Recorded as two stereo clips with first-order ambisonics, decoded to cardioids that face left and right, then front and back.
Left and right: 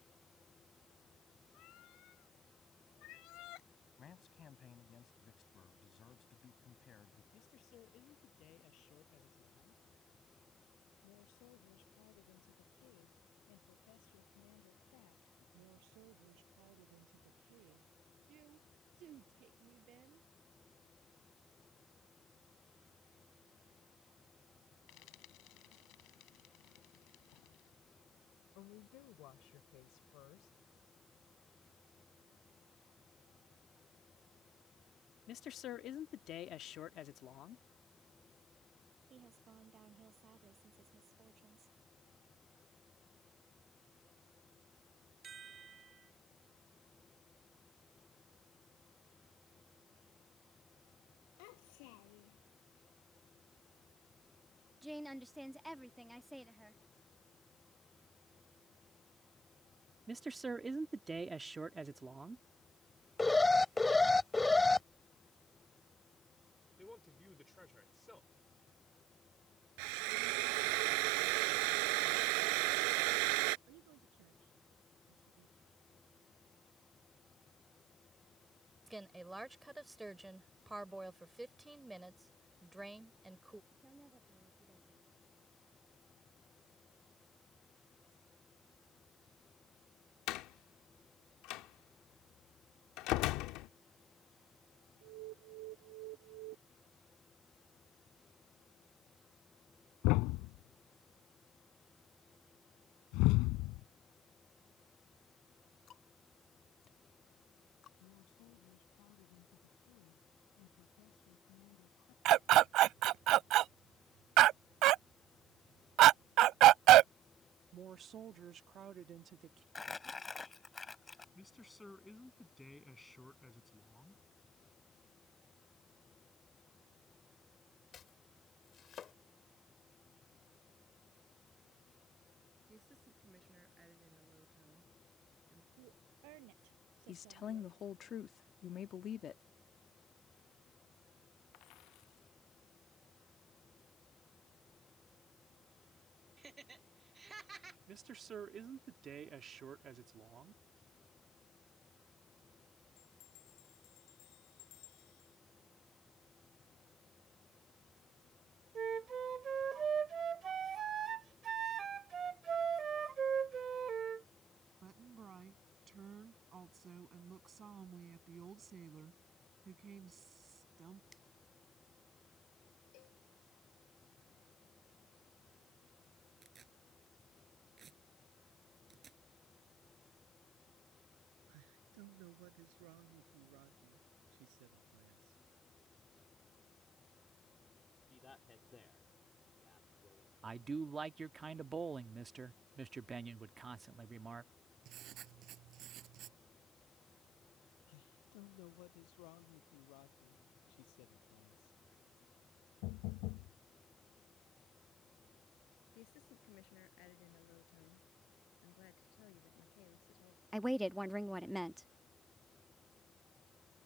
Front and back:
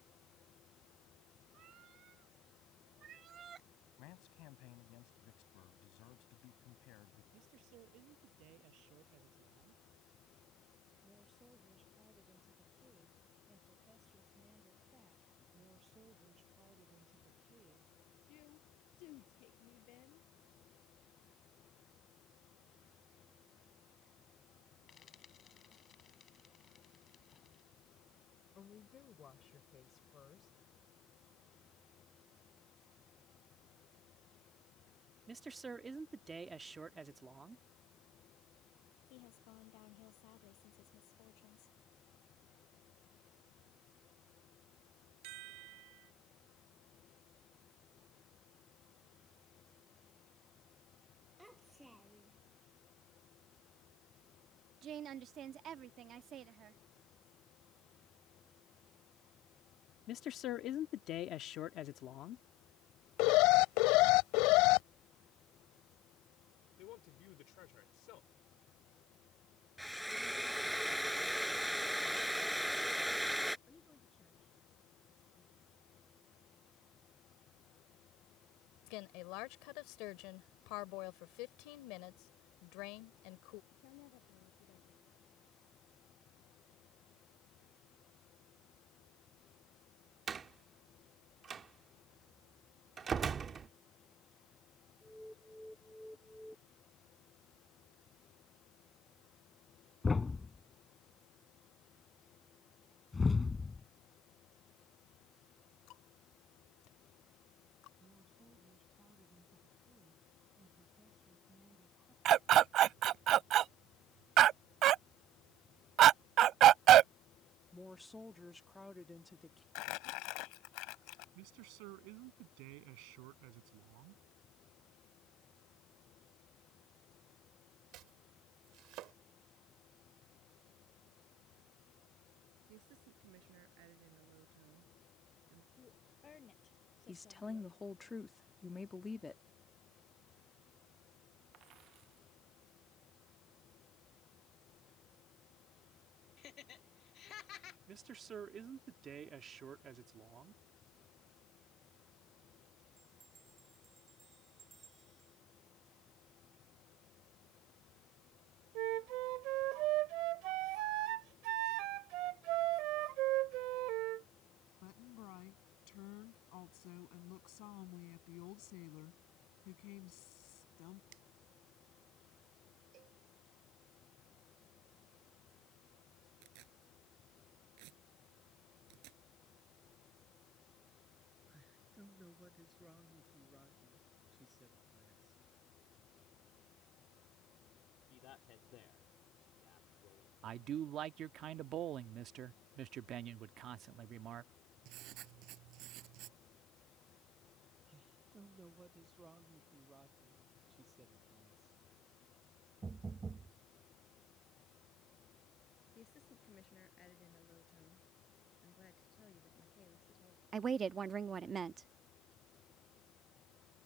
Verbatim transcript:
Grant's campaign against Vicksburg deserves to be compared with... Mister Sir, isn't the day as short as it's long? More soldiers crowded into the cave, and Professor Commander Pratt. More soldiers crowded into the cave. Do, do take me, Ben. Only do wash your face first. Mister Sir, isn't the day as short as it's long? He has gone downhill sadly since his misfortunes. Upsetting. Jane understands everything I say to her. Mister Sir, isn't the day as short as it's long? They want to view the treasure itself. Are you going to church? Skin a large cut of sturgeon, parboil for fifteen minutes, drain and cool. Tell me about her if you don't. More soldiers crowded into the cave. Mister Sir, isn't the day as short as it's long? The assistant commissioner added in a low tone. And cool. Earn it. He's telling the whole truth. You may believe it. Mister Sir, isn't the day as short as it's long? Button Bright turned also and looked solemnly at the old sailor, who came stump. I don't know what is wrong with you, Roger, she said at last. See that head there? That's bowling. I do like your kind of bowling, mister, Mister Benyon would constantly remark. I don't know what is wrong with you, Roger, she said at last. The assistant commissioner added in a low tone. I'm glad to tell you that Michaelis is all... I waited, wondering what it meant.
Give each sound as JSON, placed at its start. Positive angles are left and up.
{"t": 1.5, "sound": "a cat meowing", "azimuth_deg": 130}
{"t": 4.0, "sound": "a man speaking", "azimuth_deg": 30}
{"t": 7.3, "sound": "a man speaking", "azimuth_deg": 140}
{"t": 11.0, "sound": "a woman speaking", "azimuth_deg": 90}
{"t": 15.5, "sound": "a woman speaking", "azimuth_deg": -110}
{"t": 18.3, "sound": "a woman speaking", "azimuth_deg": -35}
{"t": 24.9, "sound": "frying", "azimuth_deg": 60}
{"t": 28.6, "sound": "a woman speaking", "azimuth_deg": 60}
{"t": 35.3, "sound": "a man speaking", "azimuth_deg": 110}
{"t": 39.1, "sound": "a woman speaking", "azimuth_deg": -25}
{"t": 45.2, "sound": "a chime", "azimuth_deg": -155}
{"t": 51.4, "sound": "a child speaking", "azimuth_deg": 90}
{"t": 54.8, "sound": "a woman speaking", "azimuth_deg": 180}
{"t": 60.1, "sound": "a man speaking", "azimuth_deg": -15}
{"t": 63.2, "sound": "an alarm", "azimuth_deg": 10}
{"t": 66.8, "sound": "a man speaking", "azimuth_deg": 5}
{"t": 69.8, "sound": "a drill", "azimuth_deg": -90}
{"t": 73.7, "sound": "a woman speaking", "azimuth_deg": -80}
{"t": 78.9, "sound": "a woman speaking", "azimuth_deg": -5}
{"t": 83.7, "sound": "a woman speaking", "azimuth_deg": -5}
{"t": 90.3, "sound": "a door slam", "azimuth_deg": 115}
{"t": 95.0, "sound": "an alarm", "azimuth_deg": -90}
{"t": 100.0, "sound": "a thud", "azimuth_deg": 75}
{"t": 105.9, "sound": "ticking", "azimuth_deg": 35}
{"t": 108.0, "sound": "a woman speaking", "azimuth_deg": 100}
{"t": 112.2, "sound": "a dog barking", "azimuth_deg": -130}
{"t": 117.7, "sound": "a woman speaking", "azimuth_deg": -75}
{"t": 119.8, "sound": "crumpling", "azimuth_deg": 15}
{"t": 121.3, "sound": "a man speaking", "azimuth_deg": 175}
{"t": 127.9, "sound": "chopping", "azimuth_deg": 145}
{"t": 132.7, "sound": "a woman speaking", "azimuth_deg": -170}
{"t": 135.8, "sound": "a woman speaking", "azimuth_deg": -65}
{"t": 137.1, "sound": "a woman speaking", "azimuth_deg": 65}
{"t": 141.5, "sound": "a dropped coin", "azimuth_deg": 125}
{"t": 146.4, "sound": "laughter", "azimuth_deg": -20}
{"t": 147.9, "sound": "a man speaking", "azimuth_deg": -135}
{"t": 153.0, "sound": "a bell", "azimuth_deg": 110}
{"t": 158.8, "sound": "a flute", "azimuth_deg": -155}
{"t": 164.8, "sound": "a woman speaking", "azimuth_deg": -20}
{"t": 171.1, "sound": "a finger snap", "azimuth_deg": -170}
{"t": 172.9, "sound": "a cowbell", "azimuth_deg": 125}
{"t": 176.4, "sound": "tearing paper", "azimuth_deg": -160}
{"t": 181.5, "sound": "a man speaking", "azimuth_deg": -90}
{"t": 188.1, "sound": "a man speaking", "azimuth_deg": 20}
{"t": 190.4, "sound": "a man speaking", "azimuth_deg": -155}
{"t": 194.8, "sound": "writing", "azimuth_deg": -140}
{"t": 197.9, "sound": "a man speaking", "azimuth_deg": 100}
{"t": 202.8, "sound": "knocking", "azimuth_deg": 105}
{"t": 205.9, "sound": "a woman speaking", "azimuth_deg": 65}
{"t": 210.5, "sound": "a woman speaking", "azimuth_deg": 180}